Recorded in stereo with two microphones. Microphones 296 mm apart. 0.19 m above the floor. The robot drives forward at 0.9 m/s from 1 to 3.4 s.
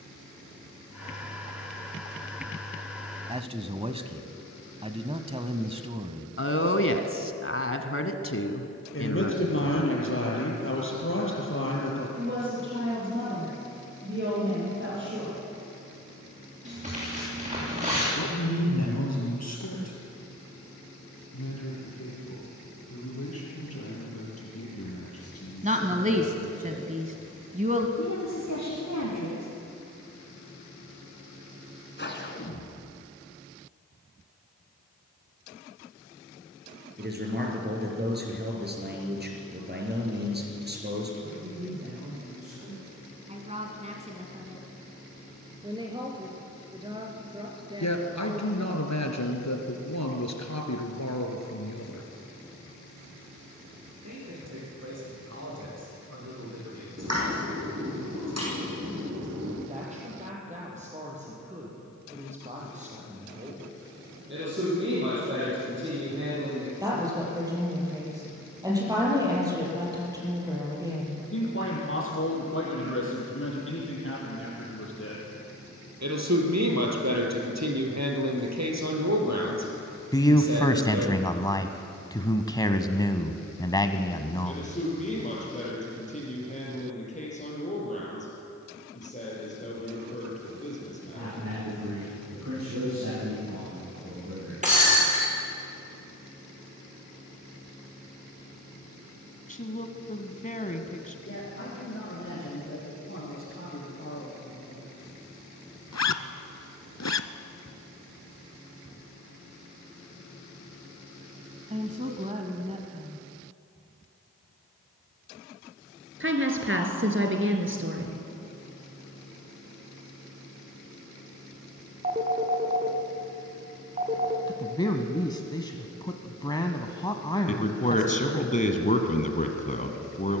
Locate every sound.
3.3 s a man speaking: 20° right (ahead or behind), 1.1 m
6.4 s a woman speaking: 45° left (ahead or behind), 1.5 m
8.9 s a man speaking: 45° left (ahead or behind), 4.5 m
12.2 s a woman speaking: 40° right (ahead or behind), 6.5 m
16.6 s tearing paper: 25° right (ahead or behind), 9.5 m
18.1 s a man speaking: 60° left (ahead or behind), 4.5 m
21.3 s a man speaking: 50° left (ahead or behind), 6.5 m
25.6 s a woman speaking: 25° right (ahead or behind), 1.4 m
28.0 s a woman speaking: 70° left (ahead or behind), 5 m
32.0 s a whoosh: 35° left (ahead or behind), 2 m
37.0 s a man speaking: 35° right (ahead or behind), 4 m
41.2 s a man speaking: 50° right (ahead or behind), 9.5 m
43.3 s a woman speaking: 20° right (ahead or behind), 2 m
45.6 s a woman speaking: 15° right (ahead or behind), 3 m
47.8 s a man speaking: 65° left (ahead or behind), 2.5 m
54.0 s a man speaking: 60° right (ahead or behind), 9.5 m
57.0 s a pop: 60° right (ahead or behind), 6.5 m
59.7 s a woman speaking: 25° right (ahead or behind), 6 m
64.3 s a man speaking: 40° right (ahead or behind), 7 m
66.8 s a woman speaking: 10° right (ahead or behind), 6.5 m
71.3 s a man speaking: 45° left (ahead or behind), 5.5 m
76.0 s a man speaking: 65° right (ahead or behind), 4 m
80.1 s a man speaking: 15° left (ahead or behind), 1.2 m
84.4 s a man speaking: 25° left (ahead or behind), 5.5 m
91.1 s a man speaking: 65° right (ahead or behind), 8.5 m
94.6 s breaking glass: 25° right (ahead or behind), 8 m
99.5 s a woman speaking: 25° left (ahead or behind), 1.4 m
101.2 s a man speaking: 40° left (ahead or behind), 5.5 m
105.9 s a zipper: 60° left (ahead or behind), 0.8 m
111.7 s a woman speaking: 25° right (ahead or behind), 1.2 m
116.2 s a woman speaking: 45° right (ahead or behind), 3 m
122.0 s a phone ringing: 25° right (ahead or behind), 1.5 m
124.5 s a woman speaking: 15° left (ahead or behind), 1.1 m
127.5 s a man speaking: 25° left (ahead or behind), 1.9 m